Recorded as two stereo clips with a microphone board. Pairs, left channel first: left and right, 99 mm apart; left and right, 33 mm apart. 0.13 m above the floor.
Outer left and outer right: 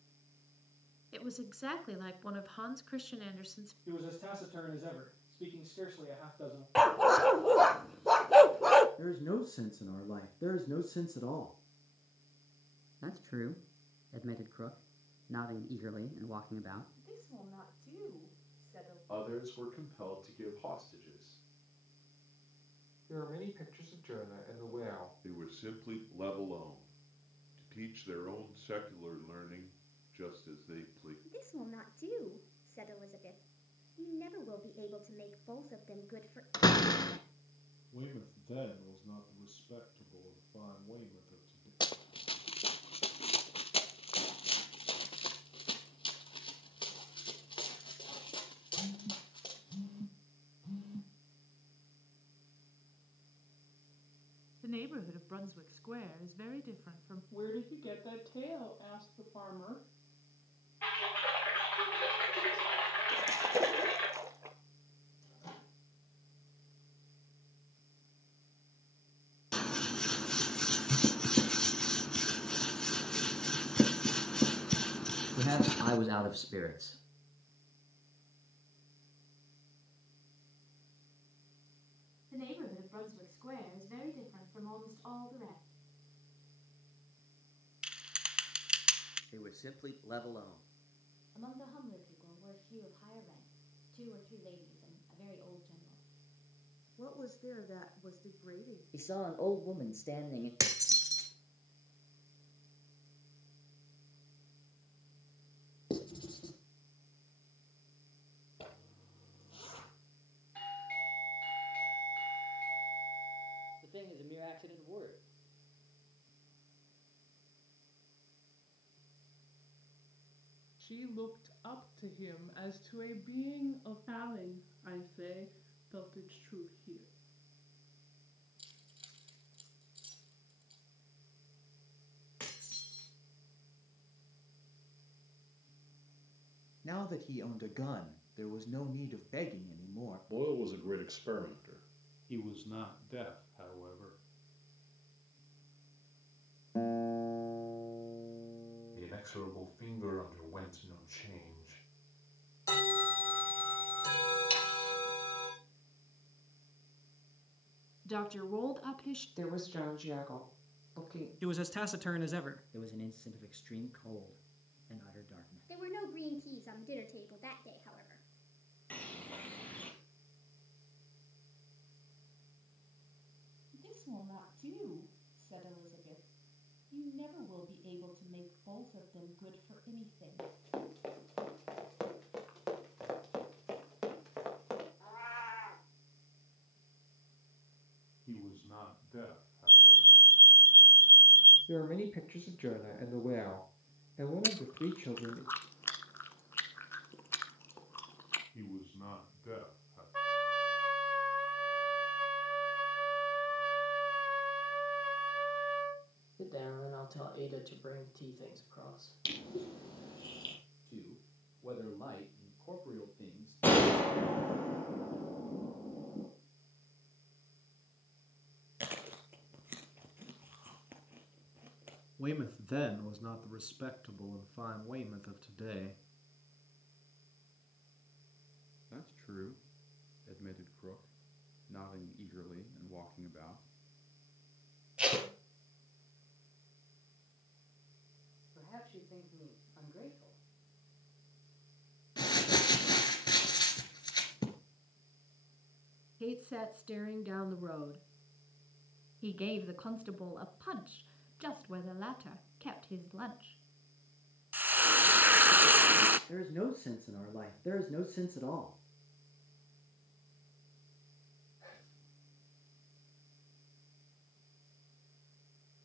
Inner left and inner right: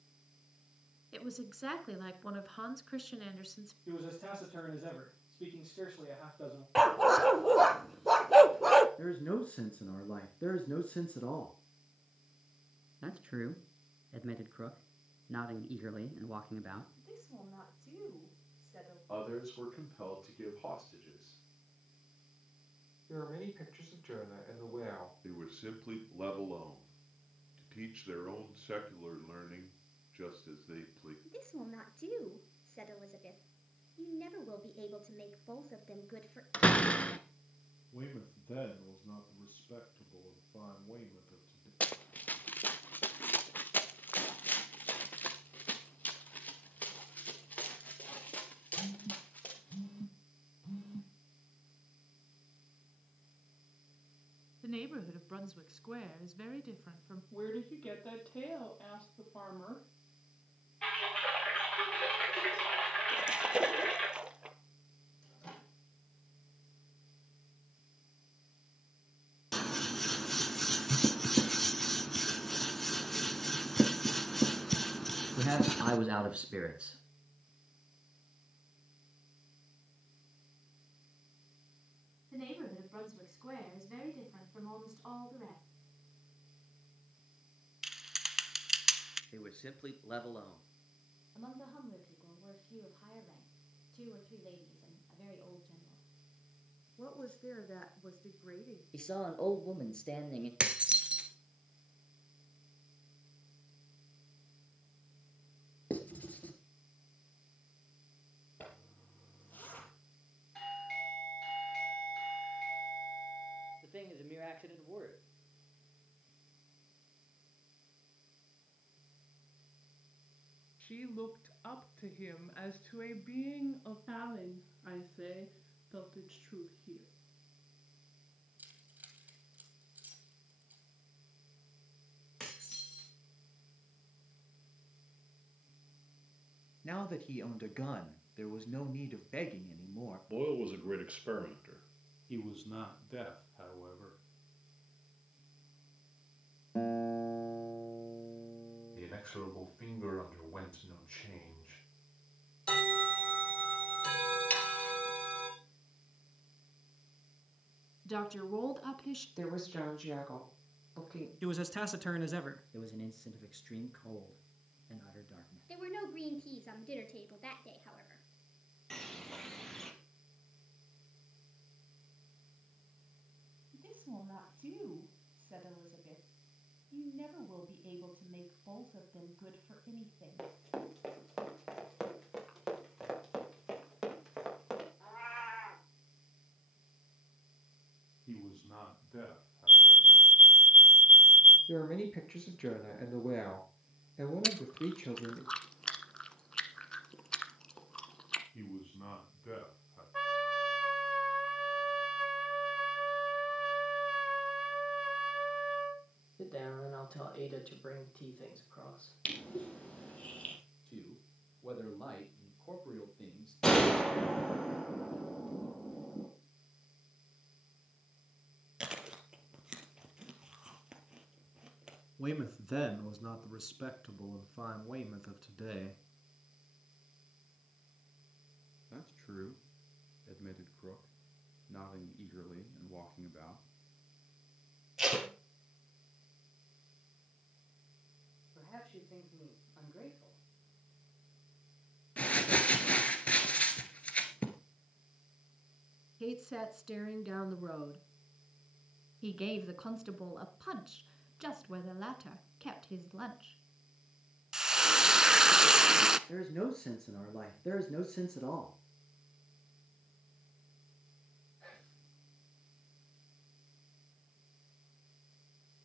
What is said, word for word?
It was exactly like one of Hans Christian Andersen's. He was as taciturn as ever, speaking scarcely a half dozen. There is no sense in our life. There is no sense at all. That's true, admitted Crook, nodding eagerly and walking about. This will not do, said Opal. Others were compelled to give hostages. There are many pictures of Jonah and the whale. They were simply let alone, to teach their own secular learning just as they please. This will not do, said Elizabeth. You never will be able to make both of them good for... Weymouth then was not the respectable and fine Weymouth of today. The neighborhood of Brunswick Square is very different from... Where did you get that tail? Asked the farmer. Perhaps I was out of spirits. The neighborhood of Brunswick Square is very different from almost all the rest. They were simply let alone. Among the humbler people were a few of higher rank, two or three ladies and a very old general. What was there that was degrading? He saw an old woman standing in... The thing is a mere accident of word. She looked up to him as to a being of having, I say, felt its truth here. Now that he owned a gun, there was no need of begging anymore. Boyle was a great experimenter. He was not deaf, however. The inexorable finger underwent no change. Doctor rolled up his... There was John Giacomo, looking... He was as taciturn as ever. There was an instant of extreme cold and utter darkness. There were no green teas on the dinner table that day, however. This will not do, said Elizabeth. You never will be able to make both of them good for anything. He was not deaf, however. There are many pictures of Jonah and the whale, and one of the three children... He was not deaf, however. Sit down and I'll tell Ada to bring tea things across. two. Whether light and corporeal things... Weymouth then was not the respectable and fine Weymouth of today. That's true, admitted Crook, nodding eagerly and walking about. Perhaps you think me ungrateful. Kate sat staring down the road. He gave the constable a punch just where the latter kept his lunch. There is no sense in our life. There is no sense at all.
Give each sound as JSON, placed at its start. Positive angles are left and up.
{"t": 1.1, "sound": "a woman speaking", "side_deg": -5, "distance_m": 1.5}
{"t": 3.9, "sound": "a man speaking", "side_deg": -15, "distance_m": 5.5}
{"t": 6.8, "sound": "a dog barking", "side_deg": 0, "distance_m": 0.6}
{"t": 9.0, "sound": "a man speaking", "side_deg": 40, "distance_m": 1.5}
{"t": 13.0, "sound": "a man speaking", "side_deg": -35, "distance_m": 1.4}
{"t": 17.0, "sound": "a woman speaking", "side_deg": -10, "distance_m": 9.0}
{"t": 19.1, "sound": "a man speaking", "side_deg": 5, "distance_m": 7.0}
{"t": 23.1, "sound": "a man speaking", "side_deg": -15, "distance_m": 7.5}
{"t": 25.2, "sound": "a man speaking", "side_deg": -25, "distance_m": 2.5}
{"t": 31.2, "sound": "a woman speaking", "side_deg": 25, "distance_m": 2.0}
{"t": 36.5, "sound": "a door slam", "side_deg": 40, "distance_m": 1.1}
{"t": 37.9, "sound": "a man speaking", "side_deg": 65, "distance_m": 3.0}
{"t": 41.8, "sound": "running footsteps", "side_deg": 50, "distance_m": 0.8}
{"t": 48.8, "sound": "a phone buzzing", "side_deg": 0, "distance_m": 3.0}
{"t": 54.6, "sound": "a woman speaking", "side_deg": -20, "distance_m": 1.2}
{"t": 57.3, "sound": "a woman speaking", "side_deg": 40, "distance_m": 5.5}
{"t": 60.8, "sound": "typing on a keyboard", "side_deg": 20, "distance_m": 6.0}
{"t": 63.1, "sound": "a splash", "side_deg": -30, "distance_m": 0.9}
{"t": 65.2, "sound": "a microwave", "side_deg": 30, "distance_m": 6.0}
{"t": 69.5, "sound": "scissors", "side_deg": 5, "distance_m": 0.6}
{"t": 75.4, "sound": "a man speaking", "side_deg": -35, "distance_m": 1.7}
{"t": 82.3, "sound": "a woman speaking", "side_deg": -15, "distance_m": 8.5}
{"t": 87.8, "sound": "typing on a keyboard", "side_deg": -10, "distance_m": 0.6}
{"t": 89.3, "sound": "a man speaking", "side_deg": 35, "distance_m": 1.6}
{"t": 91.3, "sound": "a woman speaking", "side_deg": 10, "distance_m": 5.0}
{"t": 97.0, "sound": "a woman speaking", "side_deg": 40, "distance_m": 1.7}
{"t": 98.9, "sound": "a man speaking", "side_deg": 25, "distance_m": 2.5}
{"t": 100.6, "sound": "dishes clattering", "side_deg": -35, "distance_m": 1.5}
{"t": 105.9, "sound": "writing", "side_deg": 55, "distance_m": 2.5}
{"t": 108.6, "sound": "a zipper", "side_deg": 65, "distance_m": 3.5}
{"t": 110.5, "sound": "a doorbell", "side_deg": 15, "distance_m": 3.0}
{"t": 113.8, "sound": "a man speaking", "side_deg": -55, "distance_m": 2.5}
{"t": 120.8, "sound": "a woman speaking", "side_deg": 50, "distance_m": 1.8}
{"t": 124.1, "sound": "a woman speaking", "side_deg": -15, "distance_m": 2.0}
{"t": 128.6, "sound": "keys jangling", "side_deg": -60, "distance_m": 2.5}
{"t": 132.4, "sound": "dishes clattering", "side_deg": 20, "distance_m": 7.5}
{"t": 136.8, "sound": "a man speaking", "side_deg": 40, "distance_m": 1.7}
{"t": 140.3, "sound": "a man speaking", "side_deg": -40, "distance_m": 2.5}
{"t": 142.3, "sound": "a man speaking", "side_deg": 10, "distance_m": 4.5}
{"t": 146.8, "sound": "a guitar", "side_deg": 30, "distance_m": 0.6}
{"t": 148.9, "sound": "a man speaking", "side_deg": 30, "distance_m": 6.5}
{"t": 152.7, "sound": "a bell", "side_deg": 30, "distance_m": 5.5}
{"t": 154.5, "sound": "sawing", "side_deg": 65, "distance_m": 3.5}
{"t": 158.1, "sound": "a woman speaking", "side_deg": 5, "distance_m": 1.7}
{"t": 159.4, "sound": "a woman speaking", "side_deg": 5, "distance_m": 6.0}
{"t": 161.4, "sound": "a man speaking", "side_deg": 0, "distance_m": 1.2}
{"t": 162.7, "sound": "a man speaking", "side_deg": 5, "distance_m": 1.5}
{"t": 165.7, "sound": "a woman speaking", "side_deg": 30, "distance_m": 2.0}
{"t": 168.9, "sound": "a bird", "side_deg": 15, "distance_m": 2.5}
{"t": 173.7, "sound": "a woman speaking", "side_deg": -65, "distance_m": 2.5}
{"t": 180.4, "sound": "running footsteps", "side_deg": 0, "distance_m": 4.0}
{"t": 185.0, "sound": "a cat meowing", "side_deg": 30, "distance_m": 5.5}
{"t": 188.3, "sound": "a man speaking", "side_deg": 15, "distance_m": 6.5}
{"t": 189.7, "sound": "a fire alarm", "side_deg": -35, "distance_m": 2.5}
{"t": 191.7, "sound": "a man speaking", "side_deg": 20, "distance_m": 2.0}
{"t": 194.4, "sound": "chewing", "side_deg": 25, "distance_m": 1.1}
{"t": 198.5, "sound": "a man speaking", "side_deg": 20, "distance_m": 9.5}
{"t": 200.1, "sound": "a trumpet", "side_deg": -10, "distance_m": 1.6}
{"t": 206.4, "sound": "a man speaking", "side_deg": 40, "distance_m": 4.5}
{"t": 209.2, "sound": "crushing", "side_deg": 45, "distance_m": 3.5}
{"t": 210.9, "sound": "a man speaking", "side_deg": 25, "distance_m": 5.0}
{"t": 213.6, "sound": "a gunshot", "side_deg": 20, "distance_m": 3.5}
{"t": 218.8, "sound": "chewing", "side_deg": -20, "distance_m": 1.8}
{"t": 222.2, "sound": "a man speaking", "side_deg": -10, "distance_m": 1.4}
{"t": 228.9, "sound": "a man speaking", "side_deg": 10, "distance_m": 2.5}
{"t": 235.0, "sound": "tape being pulled", "side_deg": -10, "distance_m": 3.0}
{"t": 238.6, "sound": "a man speaking", "side_deg": 15, "distance_m": 7.5}
{"t": 242.2, "sound": "crumpling", "side_deg": 45, "distance_m": 1.8}
{"t": 246.2, "sound": "a woman speaking", "side_deg": -15, "distance_m": 1.4}
{"t": 249.2, "sound": "a woman speaking", "side_deg": -15, "distance_m": 1.5}
{"t": 254.5, "sound": "frying", "side_deg": -20, "distance_m": 0.6}
{"t": 256.3, "sound": "a man speaking", "side_deg": 15, "distance_m": 2.0}
{"t": 261.6, "sound": "whispering", "side_deg": 30, "distance_m": 5.5}